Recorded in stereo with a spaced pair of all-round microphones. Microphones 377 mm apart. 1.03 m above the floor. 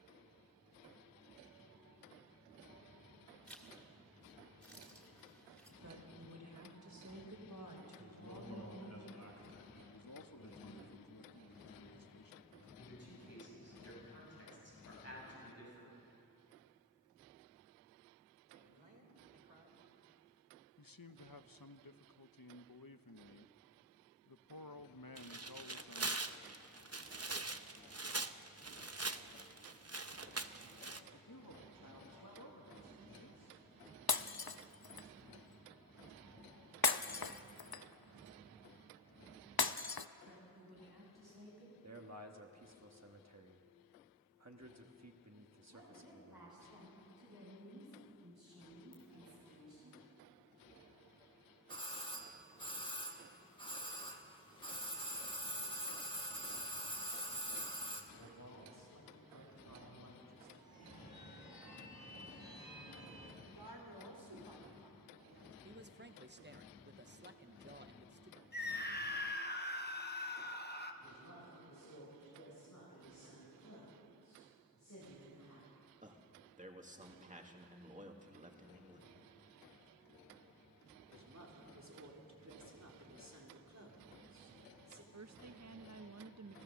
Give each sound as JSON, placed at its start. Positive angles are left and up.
{"t": 3.5, "sound": "a zipper", "side_deg": 0, "distance_m": 2.5}
{"t": 5.8, "sound": "a woman speaking", "side_deg": -50, "distance_m": 3.5}
{"t": 8.0, "sound": "a man speaking", "side_deg": 40, "distance_m": 6.0}
{"t": 9.8, "sound": "a man speaking", "side_deg": 60, "distance_m": 1.3}
{"t": 12.8, "sound": "a man speaking", "side_deg": 40, "distance_m": 7.5}
{"t": 18.5, "sound": "a man speaking", "side_deg": -50, "distance_m": 4.0}
{"t": 20.8, "sound": "a man speaking", "side_deg": 60, "distance_m": 0.8}
{"t": 25.2, "sound": "tearing paper", "side_deg": -40, "distance_m": 0.7}
{"t": 31.1, "sound": "a man speaking", "side_deg": 60, "distance_m": 2.0}
{"t": 34.1, "sound": "breaking glass", "side_deg": 70, "distance_m": 0.6}
{"t": 40.2, "sound": "a woman speaking", "side_deg": -80, "distance_m": 7.0}
{"t": 41.8, "sound": "a man speaking", "side_deg": -45, "distance_m": 1.3}
{"t": 45.7, "sound": "a woman speaking", "side_deg": -70, "distance_m": 8.5}
{"t": 48.9, "sound": "a ringtone", "side_deg": 20, "distance_m": 4.5}
{"t": 51.7, "sound": "a doorbell", "side_deg": 15, "distance_m": 1.7}
{"t": 58.1, "sound": "a man speaking", "side_deg": 55, "distance_m": 5.5}
{"t": 60.6, "sound": "a phone ringing", "side_deg": 85, "distance_m": 5.0}
{"t": 63.5, "sound": "a woman speaking", "side_deg": -80, "distance_m": 4.0}
{"t": 65.7, "sound": "a man speaking", "side_deg": -30, "distance_m": 0.9}
{"t": 68.5, "sound": "a scream", "side_deg": 25, "distance_m": 1.1}
{"t": 71.0, "sound": "a woman speaking", "side_deg": 45, "distance_m": 5.5}
{"t": 76.0, "sound": "a man speaking", "side_deg": -20, "distance_m": 1.9}
{"t": 81.1, "sound": "a woman speaking", "side_deg": -45, "distance_m": 3.0}
{"t": 85.1, "sound": "a woman speaking", "side_deg": -45, "distance_m": 0.5}